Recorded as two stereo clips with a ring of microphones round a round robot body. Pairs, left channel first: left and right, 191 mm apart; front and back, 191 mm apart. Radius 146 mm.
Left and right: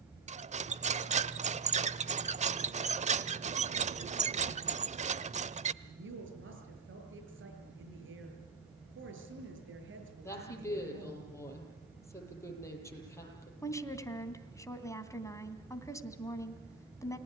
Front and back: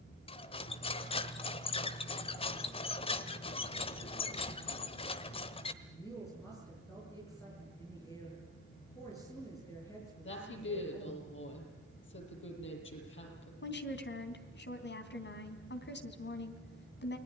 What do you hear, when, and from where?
0.3 s cutlery clinking: 50° right, 0.9 m
5.8 s a woman speaking: 80° right, 8 m
10.2 s a woman speaking: 15° left, 9 m
13.6 s a woman speaking: 15° left, 3 m